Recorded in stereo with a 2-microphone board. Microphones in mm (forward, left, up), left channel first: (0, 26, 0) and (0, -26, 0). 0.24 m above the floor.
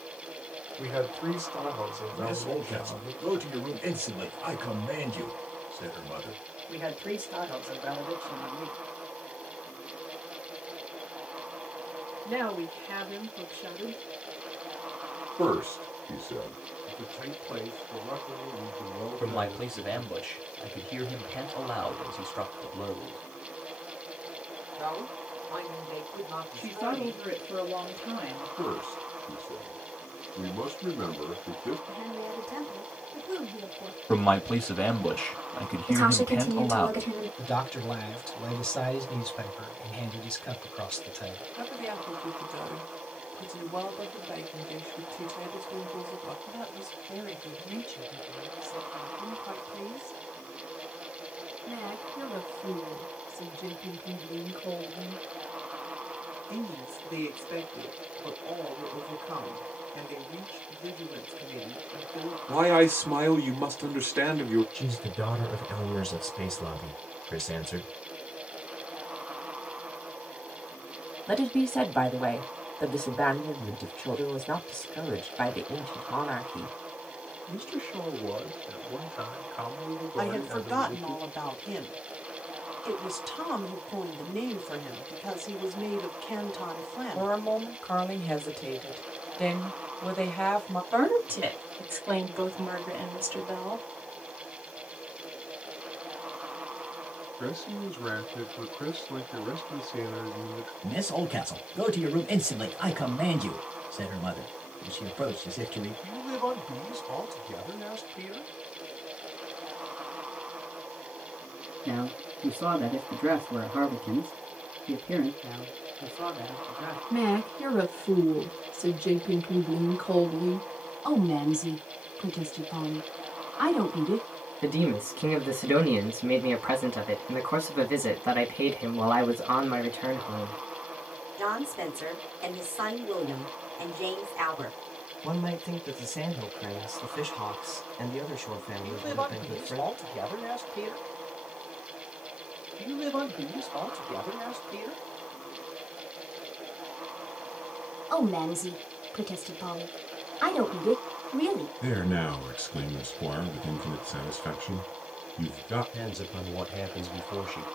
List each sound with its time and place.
0.8 s a man speaking: 50° right (ahead or behind), 2.0 m
2.1 s a man speaking: 50° right (ahead or behind), 2.5 m
6.7 s a man speaking: 30° right (ahead or behind), 1.3 m
12.2 s a woman speaking: 45° right (ahead or behind), 1.4 m
15.4 s a man speaking: 55° right (ahead or behind), 2 m
16.9 s a man speaking: 40° right (ahead or behind), 1.3 m
19.2 s a man speaking: 15° right (ahead or behind), 1.0 m
24.8 s a woman speaking: 55° right (ahead or behind), 2.5 m
26.6 s a woman speaking: 40° right (ahead or behind), 2.5 m
28.6 s a man speaking: 40° right (ahead or behind), 1.6 m
31.9 s a woman speaking: 65° right (ahead or behind), 2.5 m
34.1 s a man speaking: 5° left (ahead or behind), 1.2 m
35.9 s a woman speaking: 65° right (ahead or behind), 2.5 m
37.4 s a man speaking: 15° left (ahead or behind), 1.1 m
41.5 s a woman speaking: 30° right (ahead or behind), 1.8 m
46.5 s a woman speaking: 15° right (ahead or behind), 1.3 m
51.7 s a woman speaking: 65° right (ahead or behind), 2.5 m
56.5 s a woman speaking: 50° right (ahead or behind), 2.5 m
62.5 s a man speaking: 50° right (ahead or behind), 1.4 m
64.7 s a man speaking: 5° left (ahead or behind), 1.6 m
71.3 s a woman speaking: 10° left (ahead or behind), 1.2 m
77.5 s a man speaking: 20° right (ahead or behind), 1.0 m
80.2 s a woman speaking: 5° right (ahead or behind), 1.1 m
87.2 s a woman speaking: 15° left (ahead or behind), 0.9 m
90.9 s a woman speaking: 40° right (ahead or behind), 2.0 m
97.4 s a man speaking: 15° right (ahead or behind), 1.4 m
100.8 s a man speaking: 20° right (ahead or behind), 1.2 m
106.0 s a man speaking: 5° left (ahead or behind), 1.1 m
111.8 s a man speaking: 40° right (ahead or behind), 2 m
115.4 s a man speaking: 35° right (ahead or behind), 1.8 m
117.1 s a woman speaking: 30° right (ahead or behind), 1.6 m
121.0 s a woman speaking: 20° right (ahead or behind), 1.6 m
124.6 s a man speaking: 45° right (ahead or behind), 1.8 m
131.4 s a woman speaking: 60° right (ahead or behind), 2.5 m
135.2 s a man speaking: centre (ahead or behind), 1.5 m
138.8 s a man speaking: 20° left (ahead or behind), 1.0 m
142.8 s a man speaking: 20° right (ahead or behind), 1.0 m
148.1 s a woman speaking: centre (ahead or behind), 1.1 m
151.8 s a man speaking: 25° left (ahead or behind), 1.4 m
155.9 s a man speaking: 5° left (ahead or behind), 1.0 m